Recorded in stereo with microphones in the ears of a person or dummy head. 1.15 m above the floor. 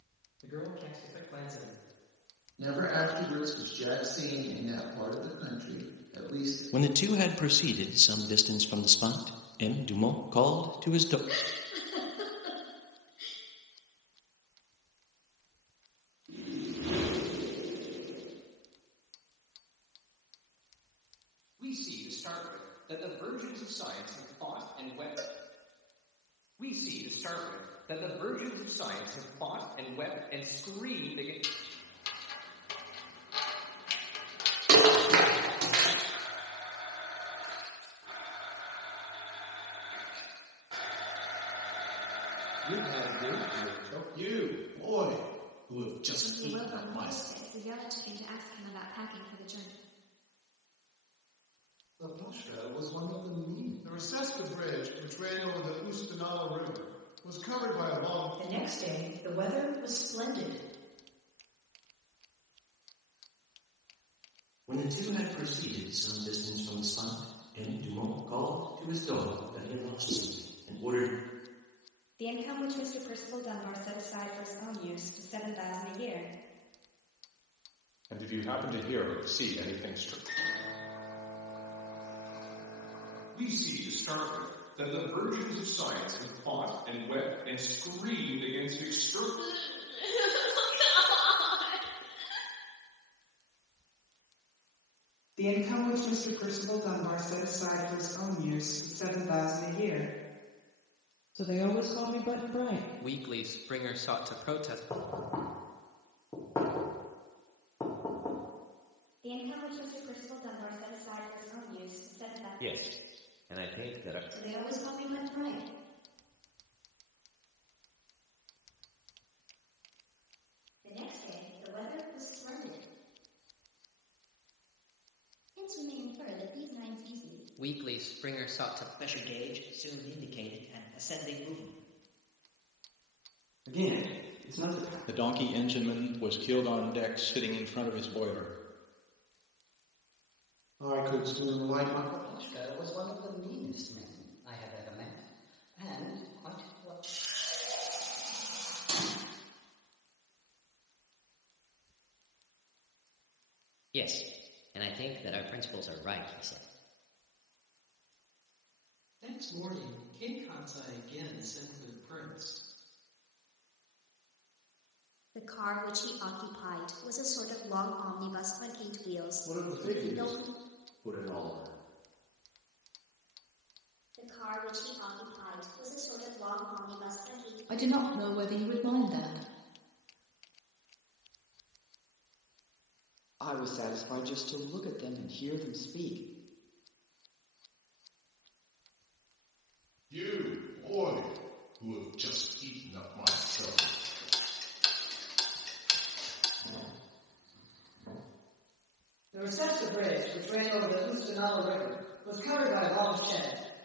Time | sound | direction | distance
0.4 | a man speaking | 45° left (ahead or behind) | 1.5 m
2.6 | a woman speaking | 75° right (ahead or behind) | 2 m
6.7 | a man speaking | 50° left (ahead or behind) | 0.6 m
11.3 | a giggle | 60° left (ahead or behind) | 1.4 m
16.3 | a whoosh | 70° right (ahead or behind) | 2 m
21.6 | a man speaking | 25° right (ahead or behind) | 2 m
25.2 | a cowbell | 20° right (ahead or behind) | 0.6 m
26.6 | a man speaking | 10° left (ahead or behind) | 1.4 m
31.4 | scissors | 55° left (ahead or behind) | 0.8 m
34.7 | a rattle | 55° right (ahead or behind) | 1.1 m
36.0 | a blender | 25° right (ahead or behind) | 1.4 m
42.6 | a man speaking | 35° right (ahead or behind) | 1.3 m
44.1 | a man speaking | 85° right | 1.7 m
46.2 | a woman speaking | 85° right | 0.9 m
52.0 | a man speaking | 85° right | 3 m
53.8 | a man speaking | 70° left (ahead or behind) | 1.6 m
58.4 | a woman speaking | 45° right (ahead or behind) | 2.5 m
64.7 | a man speaking | 25° right (ahead or behind) | 3.5 m
70.1 | a zipper | 80° right | 3.5 m
72.2 | a woman speaking | 35° left (ahead or behind) | 1.6 m
78.1 | a man speaking | 20° left (ahead or behind) | 1.2 m
80.2 | a microwave | 80° left | 1.5 m
83.3 | a man speaking | 70° right (ahead or behind) | 2.5 m
89.4 | crying | 25° left (ahead or behind) | 0.8 m
95.4 | a woman speaking | 85° left | 2 m
101.3 | a woman speaking | 30° left (ahead or behind) | 0.6 m
103.0 | a man speaking | 60° left (ahead or behind) | 0.5 m
104.9 | knocking | 15° left (ahead or behind) | 1.4 m
109.2 | a woman speaking | 25° right (ahead or behind) | 2.0 m
112.6 | a man speaking | 15° right (ahead or behind) | 0.7 m
114.3 | a woman speaking | 50° right (ahead or behind) | 3 m
120.8 | a woman speaking | 55° right (ahead or behind) | 3 m
125.6 | a woman speaking | 45° right (ahead or behind) | 1.8 m
127.6 | a man speaking | 40° left (ahead or behind) | 0.6 m
129.0 | a man speaking | 45° left (ahead or behind) | 1.1 m
133.7 | a man speaking | 60° right (ahead or behind) | 1.1 m
135.1 | a man speaking | 35° left (ahead or behind) | 0.8 m
140.8 | a man speaking | 60° right (ahead or behind) | 1.5 m
142.1 | a man speaking | 10° left (ahead or behind) | 2.5 m
147.0 | a running tap | 65° right (ahead or behind) | 3.5 m
148.9 | a gunshot | 30° right (ahead or behind) | 0.6 m
153.9 | a man speaking | 40° left (ahead or behind) | 0.6 m
159.2 | a woman speaking | 65° right (ahead or behind) | 3 m
165.3 | a woman speaking | 65° left (ahead or behind) | 0.9 m
169.4 | a man speaking | 5° left (ahead or behind) | 1.7 m
174.2 | a woman speaking | 40° right (ahead or behind) | 3 m
177.7 | a woman speaking | 45° right (ahead or behind) | 0.9 m
183.4 | a woman speaking | 30° left (ahead or behind) | 1.0 m
190.1 | a man speaking | 45° right (ahead or behind) | 3.5 m
193.3 | ticking | centre (ahead or behind) | 0.6 m
196.6 | a crack | 65° right (ahead or behind) | 1.3 m
199.3 | a man speaking | 70° right (ahead or behind) | 3 m